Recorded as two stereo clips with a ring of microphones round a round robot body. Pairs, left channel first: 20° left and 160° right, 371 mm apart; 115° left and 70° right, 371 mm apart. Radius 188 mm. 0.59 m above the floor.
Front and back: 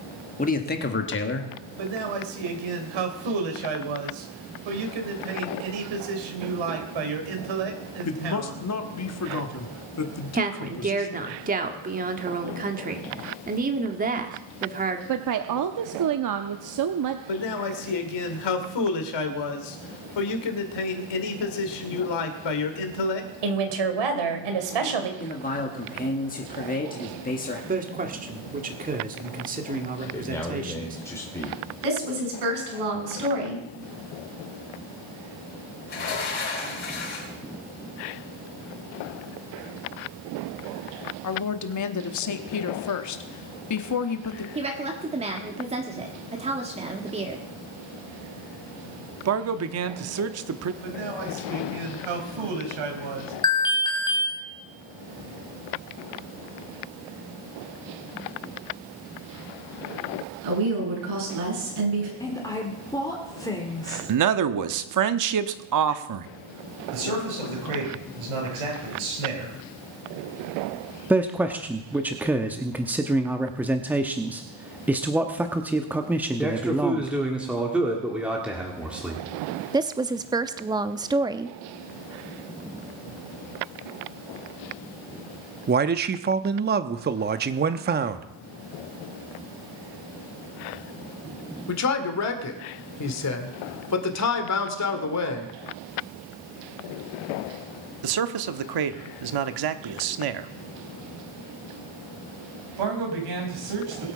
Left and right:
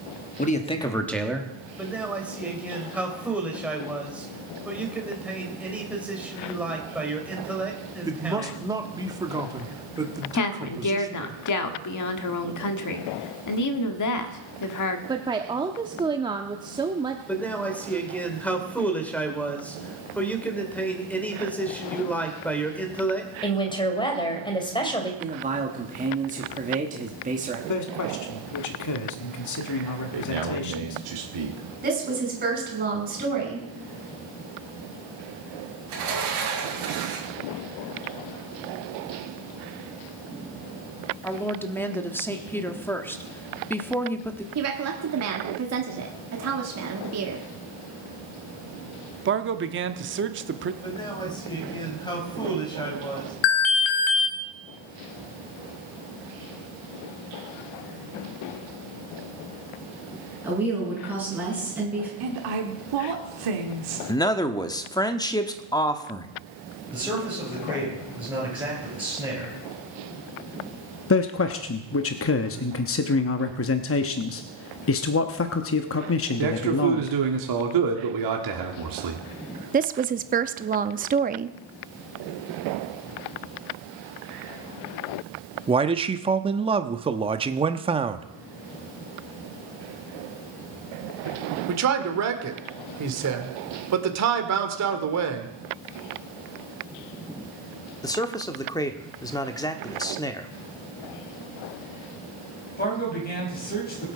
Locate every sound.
0.4 s a man speaking: 70° left, 1.3 m; by 1.5 s 10° left, 1.4 m
1.8 s a man speaking: 155° right, 3 m
8.1 s a man speaking: 10° left, 1.5 m
10.3 s a woman speaking: 140° left, 1.4 m
15.1 s a woman speaking: 145° right, 0.8 m
17.3 s a man speaking: 25° left, 2 m
23.4 s a woman speaking: 170° right, 2.5 m
25.2 s a man speaking: 20° right, 1.4 m
27.7 s a man speaking: 140° left, 1.7 m
30.1 s a man speaking: 60° right, 2.5 m
31.8 s a woman speaking: 135° right, 6 m
35.9 s a sliding door: 35° right, 5 m
41.2 s a woman speaking: 30° left, 1.1 m
44.5 s a woman speaking: 90° right, 1.6 m
49.2 s a man speaking: 120° right, 0.9 m
50.8 s a man speaking: 170° right, 3.5 m
53.4 s an alarm: 100° left, 2 m
60.4 s a woman speaking: 155° right, 7 m
62.2 s a woman speaking: 55° right, 1.8 m
64.1 s a man speaking: 170° right, 0.9 m
66.9 s a man speaking: 155° right, 9.5 m
71.1 s a man speaking: 120° left, 0.8 m
76.4 s a man speaking: 70° right, 1.6 m
79.7 s a woman speaking: 95° right, 0.6 m
85.7 s a man speaking: 130° right, 0.7 m
91.7 s a man speaking: 20° right, 1.8 m
98.0 s a man speaking: 170° right, 1.0 m
102.8 s a man speaking: straight behind, 5 m